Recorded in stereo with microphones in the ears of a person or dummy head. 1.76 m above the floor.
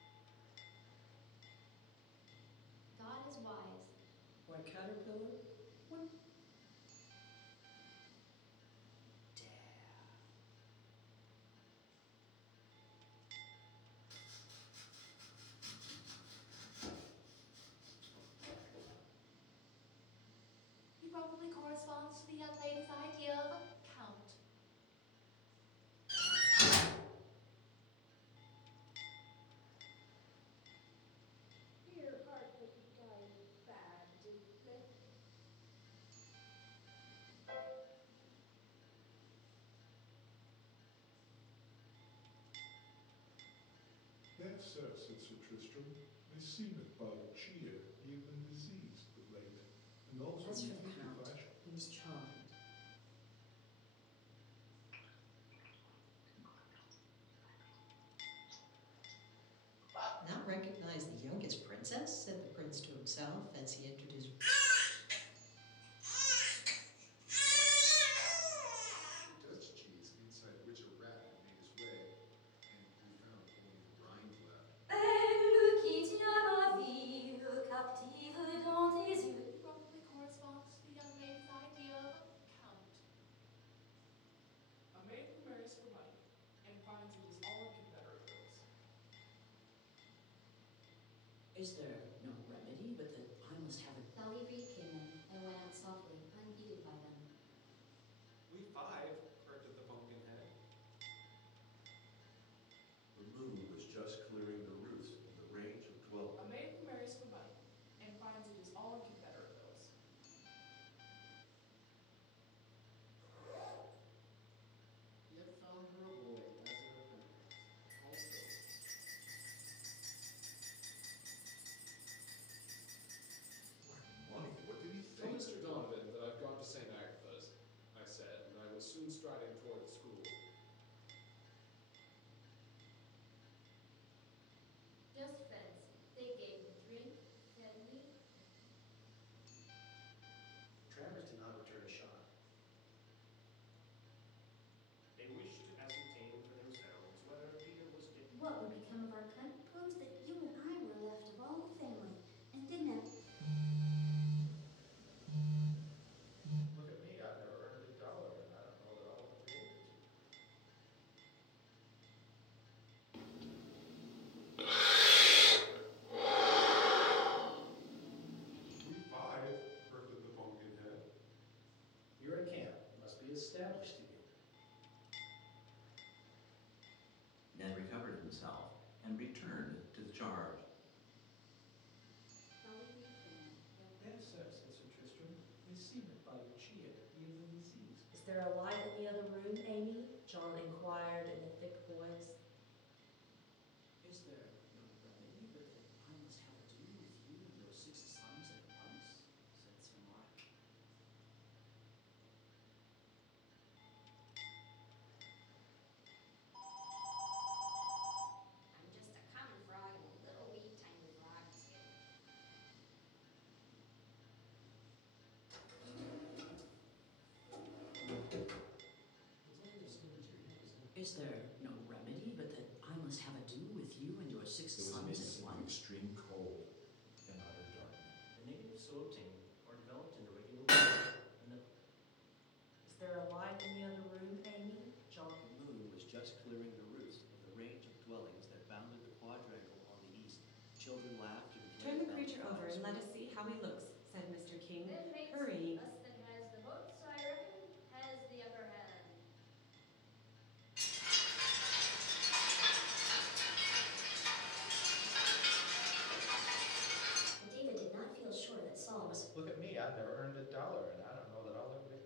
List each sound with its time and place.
2.9 s a woman speaking: 80° right, 0.6 m
4.5 s a woman speaking: 45° left (ahead or behind), 0.8 m
9.4 s whispering: 15° left (ahead or behind), 0.6 m
14.1 s chopping: 20° right (ahead or behind), 1.3 m
21.0 s a woman speaking: 15° right (ahead or behind), 1.7 m
26.1 s a door slam: 20° right (ahead or behind), 1.9 m
31.9 s a woman speaking: 40° right (ahead or behind), 1.7 m
37.5 s a piano: 65° right (ahead or behind), 1.6 m
44.4 s a man speaking: 20° right (ahead or behind), 1.1 m
50.4 s a woman speaking: 45° right (ahead or behind), 1.6 m
54.9 s a gasp: 25° right (ahead or behind), 1.8 m
60.2 s a woman speaking: 60° right (ahead or behind), 0.6 m
64.4 s a baby crying: 55° right (ahead or behind), 1.6 m
69.3 s a man speaking: 65° right (ahead or behind), 1.9 m
74.9 s dripping: 50° right (ahead or behind), 1.2 m
79.5 s a woman speaking: 5° left (ahead or behind), 1.0 m
84.9 s a woman speaking: 30° right (ahead or behind), 1.0 m
91.5 s a woman speaking: 30° right (ahead or behind), 1.9 m
94.2 s a woman speaking: 70° right (ahead or behind), 1.1 m
98.5 s a man speaking: 65° right (ahead or behind), 0.6 m
103.2 s a man speaking: 60° right (ahead or behind), 1.8 m
106.4 s a woman speaking: 20° right (ahead or behind), 1.1 m
113.2 s a zipper: 5° right (ahead or behind), 1.5 m
115.3 s a man speaking: 70° right (ahead or behind), 1.5 m
117.9 s cutlery clinking: 40° right (ahead or behind), 1.8 m
123.8 s a man speaking: 65° right (ahead or behind), 1.3 m
125.2 s a man speaking: 75° right (ahead or behind), 1.8 m
135.1 s a woman speaking: 45° right (ahead or behind), 1.0 m
140.8 s a man speaking: 35° left (ahead or behind), 1.0 m
145.2 s a man speaking: 50° right (ahead or behind), 1.8 m
148.3 s a woman speaking: 40° left (ahead or behind), 1.1 m
149.6 s a woman speaking: 45° right (ahead or behind), 0.6 m
153.2 s a phone buzzing: 80° right, 1.3 m
156.7 s a man speaking: 40° left (ahead or behind), 1.3 m
163.1 s breathing: centre (ahead or behind), 0.5 m
168.8 s a man speaking: 50° right (ahead or behind), 1.8 m
172.2 s a man speaking: 50° left (ahead or behind), 0.9 m
177.5 s a man speaking: 50° left (ahead or behind), 0.8 m
182.6 s a woman speaking: 75° right (ahead or behind), 1.8 m
184.0 s a man speaking: 15° right (ahead or behind), 1.5 m
188.1 s a woman speaking: 60° right (ahead or behind), 1.4 m
194.0 s a woman speaking: 55° right (ahead or behind), 1.6 m
200.4 s a finger snap: 25° right (ahead or behind), 1.0 m
206.5 s a phone ringing: 30° right (ahead or behind), 1.4 m
208.7 s a woman speaking: 35° right (ahead or behind), 0.5 m
215.5 s a drawer: 60° right (ahead or behind), 1.7 m
219.4 s a man speaking: 40° right (ahead or behind), 1.1 m
220.9 s a woman speaking: 10° left (ahead or behind), 0.6 m
224.8 s a man speaking: 65° right (ahead or behind), 1.6 m
228.4 s a man speaking: centre (ahead or behind), 1.0 m
230.7 s hammering: 35° left (ahead or behind), 0.8 m
232.8 s a woman speaking: 5° left (ahead or behind), 0.8 m
235.4 s a man speaking: 40° left (ahead or behind), 0.5 m
241.8 s a woman speaking: 20° right (ahead or behind), 0.5 m
244.8 s a woman speaking: centre (ahead or behind), 1.2 m
250.8 s a chime: 5° right (ahead or behind), 1.1 m
257.4 s a woman speaking: 50° right (ahead or behind), 1.4 m
259.3 s a man speaking: 10° left (ahead or behind), 0.7 m